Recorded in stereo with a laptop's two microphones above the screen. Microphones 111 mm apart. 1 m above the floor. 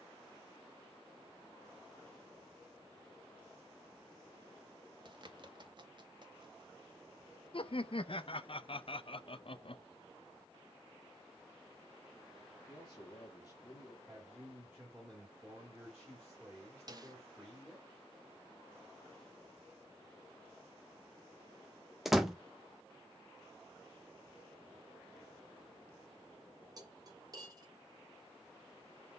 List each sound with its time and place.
5.0 s a bird: 45° right (ahead or behind), 1.1 m
7.5 s laughter: 55° left (ahead or behind), 0.5 m
12.7 s a man speaking: 40° left (ahead or behind), 3 m
14.1 s a man speaking: 5° right (ahead or behind), 2.5 m
16.9 s a snare drum: 40° right (ahead or behind), 0.9 m
22.1 s a door slam: centre (ahead or behind), 0.6 m
26.8 s cutlery clinking: 35° right (ahead or behind), 1.8 m